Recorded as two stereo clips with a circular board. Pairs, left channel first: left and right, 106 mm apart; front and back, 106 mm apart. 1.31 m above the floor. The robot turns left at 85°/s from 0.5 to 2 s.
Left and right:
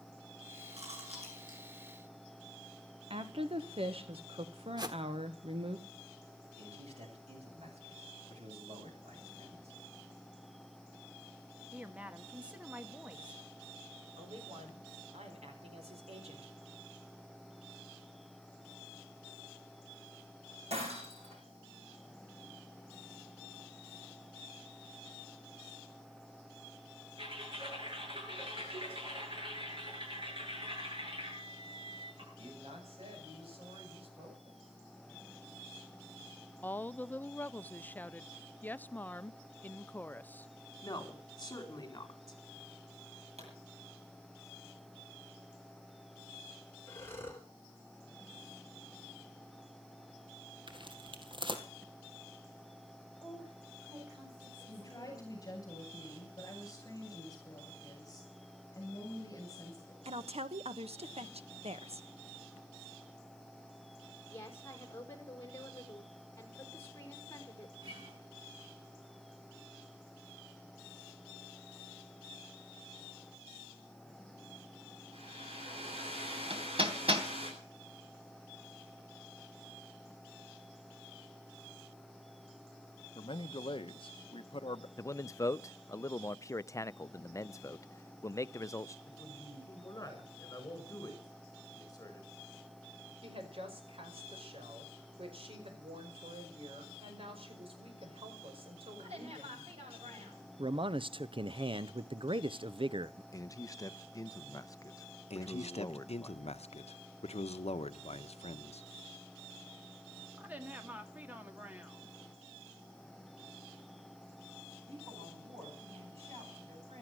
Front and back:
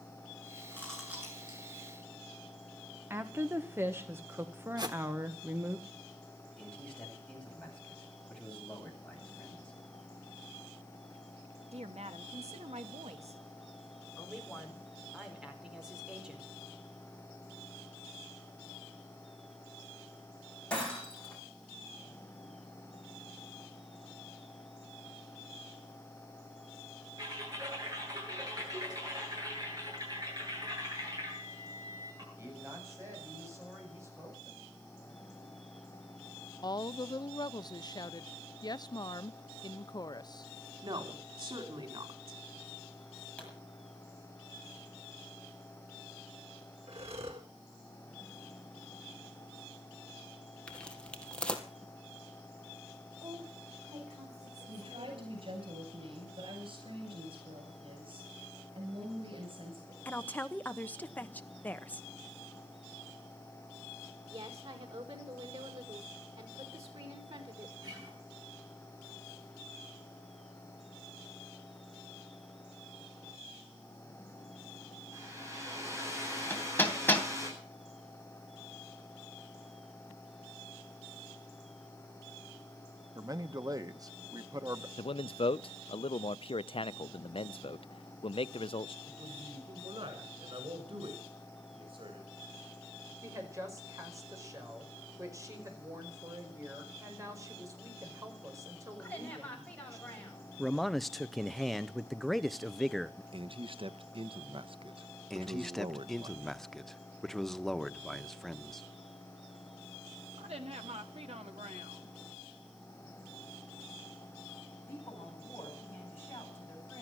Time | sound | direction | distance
0.7 | chewing | 65° right | 8.5 m
3.1 | a woman speaking | 115° right | 1.2 m
4.8 | a whoosh | 135° right | 1.6 m
6.6 | a man speaking | 80° right | 9 m
11.7 | a woman speaking | 170° right | 1.5 m
14.2 | a man speaking | 95° right | 5 m
20.7 | breaking glass | 80° right | 9 m
27.2 | typing on a keyboard | 125° right | 10 m
32.4 | a man speaking | 115° right | 8 m
36.6 | a woman speaking | 25° left | 0.5 m
40.8 | a woman speaking | 140° left | 4 m
43.4 | a pop | 80° right | 9.5 m
46.9 | breathing | 155° left | 4 m
50.7 | footsteps | 75° right | 2 m
53.2 | a woman speaking | 160° right | 7 m
54.7 | a woman speaking | 150° left | 9 m
60.0 | a woman speaking | 75° right | 1.1 m
64.3 | a woman speaking | 160° left | 4.5 m
67.8 | a guitar | 130° right | 10 m
75.1 | a hair dryer | 115° right | 8 m
76.5 | hammering | 70° right | 2.5 m
83.2 | a man speaking | 125° left | 0.9 m
85.0 | a man speaking | 30° left | 0.5 m
89.0 | a man speaking | 150° left | 7.5 m
93.2 | a woman speaking | 120° right | 5 m
99.0 | a woman speaking | 75° right | 8 m
100.6 | a man speaking | 90° right | 0.5 m
103.3 | a man speaking | 145° left | 0.8 m
105.3 | a man speaking | 85° left | 0.8 m
110.4 | a woman speaking | 165° right | 2 m
114.9 | a woman speaking | 70° right | 8 m